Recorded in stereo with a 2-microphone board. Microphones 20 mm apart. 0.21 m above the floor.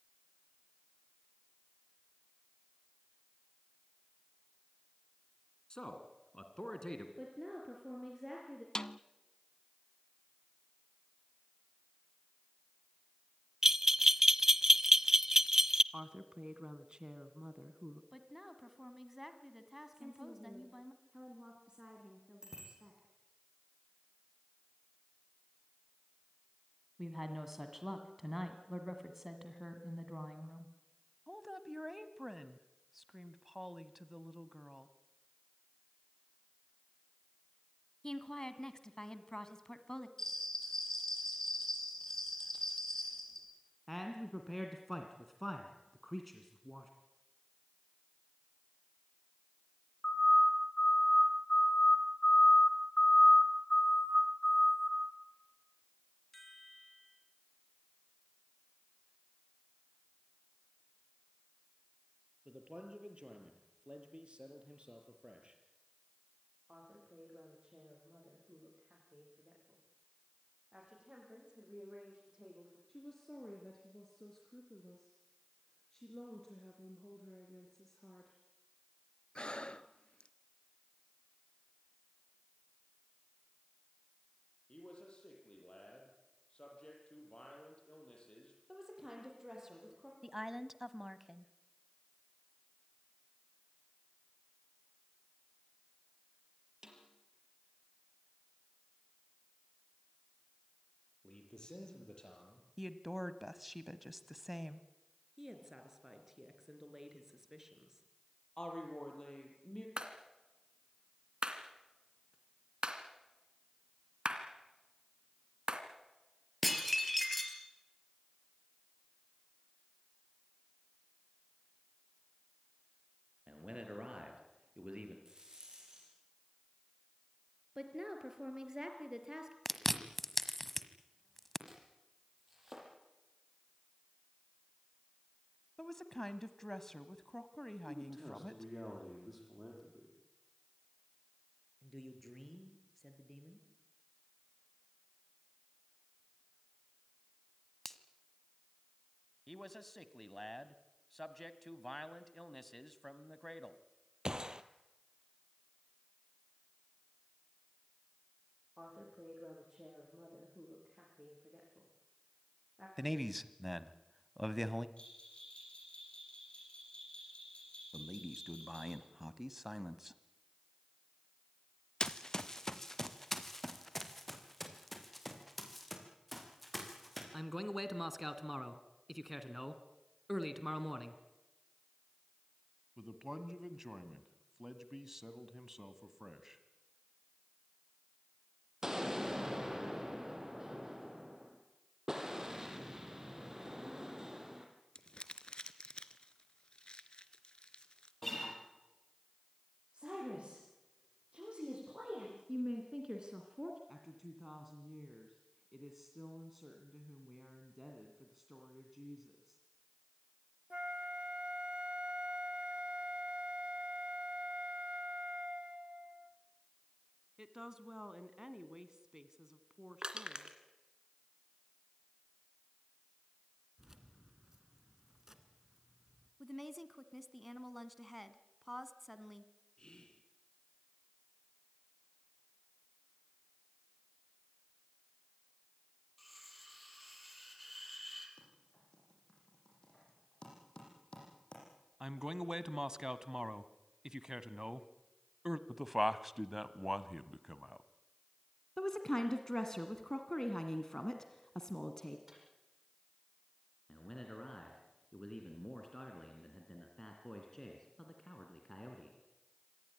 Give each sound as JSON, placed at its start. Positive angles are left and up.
{"t": 5.7, "sound": "a man speaking", "side_deg": 45, "distance_m": 2.5}
{"t": 7.2, "sound": "a woman speaking", "side_deg": -10, "distance_m": 4.0}
{"t": 8.8, "sound": "a snare drum", "side_deg": 45, "distance_m": 0.7}
{"t": 13.6, "sound": "a bell", "side_deg": -20, "distance_m": 0.6}
{"t": 15.9, "sound": "a woman speaking", "side_deg": -50, "distance_m": 1.4}
{"t": 18.1, "sound": "a woman speaking", "side_deg": -10, "distance_m": 1.7}
{"t": 19.9, "sound": "a woman speaking", "side_deg": -40, "distance_m": 3.0}
{"t": 22.4, "sound": "a bicycle bell", "side_deg": -30, "distance_m": 7.5}
{"t": 27.0, "sound": "a woman speaking", "side_deg": -10, "distance_m": 1.7}
{"t": 31.3, "sound": "a woman speaking", "side_deg": -5, "distance_m": 1.0}
{"t": 38.0, "sound": "a woman speaking", "side_deg": 40, "distance_m": 1.7}
{"t": 40.2, "sound": "a bell", "side_deg": 35, "distance_m": 6.0}
{"t": 43.9, "sound": "a man speaking", "side_deg": 5, "distance_m": 1.9}
{"t": 50.0, "sound": "a siren", "side_deg": 75, "distance_m": 3.0}
{"t": 56.3, "sound": "a chime", "side_deg": 10, "distance_m": 4.0}
{"t": 62.5, "sound": "a man speaking", "side_deg": -65, "distance_m": 4.5}
{"t": 66.7, "sound": "a woman speaking", "side_deg": -60, "distance_m": 10.0}
{"t": 72.9, "sound": "a woman speaking", "side_deg": 20, "distance_m": 3.5}
{"t": 79.3, "sound": "breathing", "side_deg": 65, "distance_m": 0.8}
{"t": 84.7, "sound": "a man speaking", "side_deg": 60, "distance_m": 7.5}
{"t": 88.7, "sound": "a woman speaking", "side_deg": -30, "distance_m": 8.5}
{"t": 90.2, "sound": "a woman speaking", "side_deg": -15, "distance_m": 1.2}
{"t": 96.8, "sound": "a snare drum", "side_deg": -40, "distance_m": 5.0}
{"t": 101.2, "sound": "a man speaking", "side_deg": 50, "distance_m": 7.0}
{"t": 102.8, "sound": "a woman speaking", "side_deg": -5, "distance_m": 0.9}
{"t": 105.4, "sound": "a woman speaking", "side_deg": -20, "distance_m": 4.0}
{"t": 108.6, "sound": "a woman speaking", "side_deg": 45, "distance_m": 6.5}
{"t": 110.0, "sound": "a clap", "side_deg": -60, "distance_m": 2.5}
{"t": 116.6, "sound": "dishes clattering", "side_deg": 5, "distance_m": 3.5}
{"t": 123.5, "sound": "a man speaking", "side_deg": -70, "distance_m": 5.0}
{"t": 125.2, "sound": "a rattle", "side_deg": -40, "distance_m": 7.5}
{"t": 127.8, "sound": "a woman speaking", "side_deg": -35, "distance_m": 4.0}
{"t": 129.7, "sound": "chewing", "side_deg": 10, "distance_m": 1.5}
{"t": 131.7, "sound": "chopping", "side_deg": -15, "distance_m": 6.0}
{"t": 135.8, "sound": "a woman speaking", "side_deg": 25, "distance_m": 1.1}
{"t": 137.9, "sound": "a man speaking", "side_deg": 0, "distance_m": 9.0}
{"t": 141.8, "sound": "a man speaking", "side_deg": 10, "distance_m": 4.5}
{"t": 147.8, "sound": "a finger snap", "side_deg": 20, "distance_m": 1.2}
{"t": 149.5, "sound": "a man speaking", "side_deg": 15, "distance_m": 1.2}
{"t": 154.2, "sound": "a gunshot", "side_deg": -45, "distance_m": 1.1}
{"t": 158.8, "sound": "a woman speaking", "side_deg": -30, "distance_m": 7.5}
{"t": 163.0, "sound": "a man speaking", "side_deg": 0, "distance_m": 1.0}
{"t": 165.0, "sound": "a bell", "side_deg": 70, "distance_m": 10.0}
{"t": 167.9, "sound": "a man speaking", "side_deg": -10, "distance_m": 1.1}
{"t": 172.0, "sound": "running footsteps", "side_deg": 40, "distance_m": 1.4}
{"t": 177.3, "sound": "a man speaking", "side_deg": -10, "distance_m": 2.0}
{"t": 183.0, "sound": "a man speaking", "side_deg": -15, "distance_m": 1.8}
{"t": 188.8, "sound": "an explosion", "side_deg": -25, "distance_m": 3.5}
{"t": 194.9, "sound": "crumpling", "side_deg": 55, "distance_m": 1.3}
{"t": 198.2, "sound": "a guitar", "side_deg": 20, "distance_m": 8.0}
{"t": 199.9, "sound": "a woman speaking", "side_deg": -80, "distance_m": 8.0}
{"t": 202.5, "sound": "a woman speaking", "side_deg": -50, "distance_m": 2.0}
{"t": 203.9, "sound": "a woman speaking", "side_deg": -5, "distance_m": 2.5}
{"t": 210.7, "sound": "a flute", "side_deg": -80, "distance_m": 0.6}
{"t": 217.4, "sound": "a woman speaking", "side_deg": -30, "distance_m": 1.6}
{"t": 220.0, "sound": "crushing", "side_deg": -50, "distance_m": 2.0}
{"t": 223.8, "sound": "keys jangling", "side_deg": -25, "distance_m": 1.9}
{"t": 226.4, "sound": "a woman speaking", "side_deg": 0, "distance_m": 1.5}
{"t": 229.8, "sound": "whispering", "side_deg": 50, "distance_m": 3.0}
{"t": 236.2, "sound": "cutlery clinking", "side_deg": -5, "distance_m": 4.5}
{"t": 238.4, "sound": "typing on a keyboard", "side_deg": 65, "distance_m": 8.5}
{"t": 242.0, "sound": "a man speaking", "side_deg": -35, "distance_m": 1.1}
{"t": 245.7, "sound": "a man speaking", "side_deg": -10, "distance_m": 1.0}
{"t": 248.8, "sound": "a woman speaking", "side_deg": 35, "distance_m": 1.6}
{"t": 252.3, "sound": "a microwave", "side_deg": -20, "distance_m": 9.0}
{"t": 253.9, "sound": "a man speaking", "side_deg": 30, "distance_m": 3.0}